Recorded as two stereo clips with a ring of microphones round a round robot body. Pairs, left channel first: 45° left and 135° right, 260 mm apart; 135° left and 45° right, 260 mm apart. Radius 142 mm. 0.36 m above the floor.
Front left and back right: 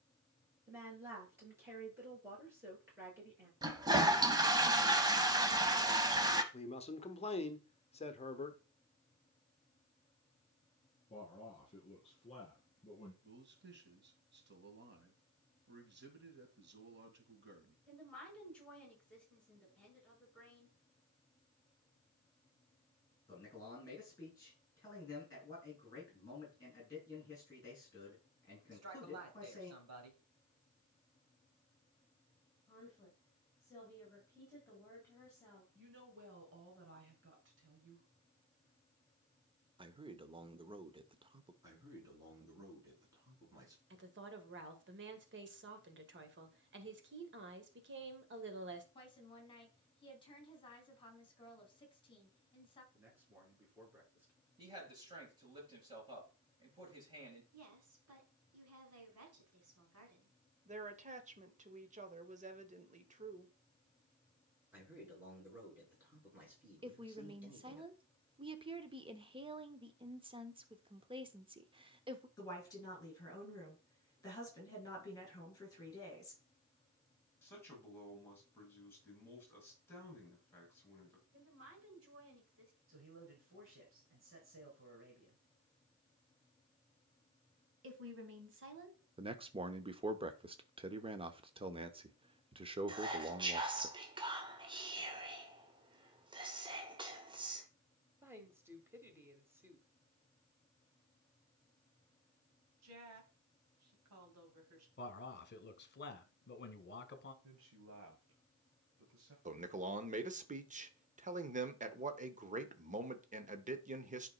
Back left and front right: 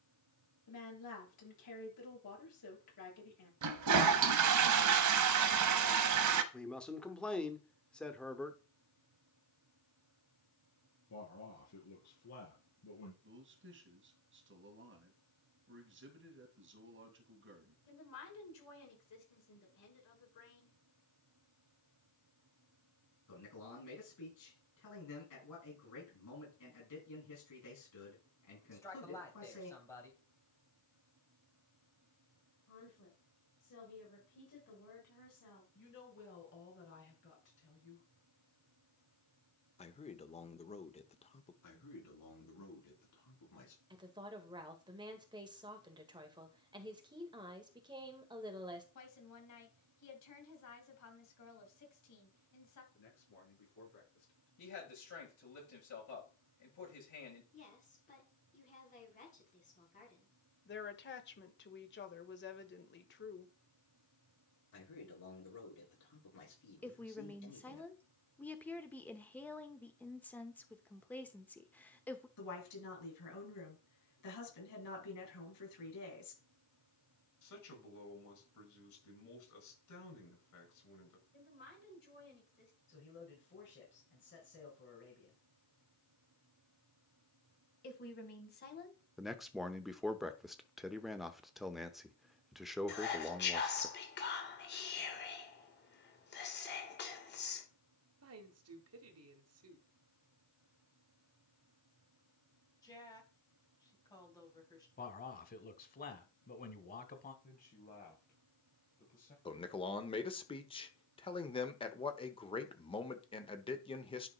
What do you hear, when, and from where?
0.7 s a woman speaking: 145° left, 7.5 m
3.6 s a toilet flushing: 60° right, 1.0 m
6.5 s a man speaking: 55° left, 1.1 m
11.1 s a man speaking: 115° left, 5.5 m
13.2 s a man speaking: 85° right, 2.5 m
17.9 s a woman speaking: 130° left, 6 m
23.3 s a man speaking: 120° left, 6 m
28.7 s a man speaking: 145° right, 3 m
32.7 s a woman speaking: 125° left, 3.5 m
35.8 s a woman speaking: straight behind, 4.5 m
39.8 s a man speaking: 175° left, 0.9 m
41.6 s a man speaking: 150° left, 4.5 m
43.9 s a woman speaking: 115° right, 2 m
49.0 s a woman speaking: 115° left, 3 m
52.9 s a man speaking: 145° left, 5 m
54.6 s a man speaking: 150° left, 8 m
57.5 s a woman speaking: 165° right, 4 m
60.6 s a woman speaking: 170° left, 1.4 m
64.7 s a man speaking: 140° left, 7 m
66.8 s a woman speaking: 155° right, 1.1 m
72.4 s a woman speaking: 120° left, 6 m
77.4 s a man speaking: 125° left, 5.5 m
81.3 s a woman speaking: 175° right, 4.5 m
82.9 s a man speaking: straight behind, 4.5 m
87.8 s a woman speaking: 175° right, 2.5 m
89.2 s a man speaking: 135° right, 0.9 m
92.9 s whispering: 160° left, 1.3 m
98.2 s a woman speaking: 55° right, 1.7 m
102.8 s a woman speaking: 150° right, 3 m
105.0 s a man speaking: 85° left, 1.5 m
107.4 s a man speaking: 170° right, 2 m
109.5 s a man speaking: 170° right, 1.2 m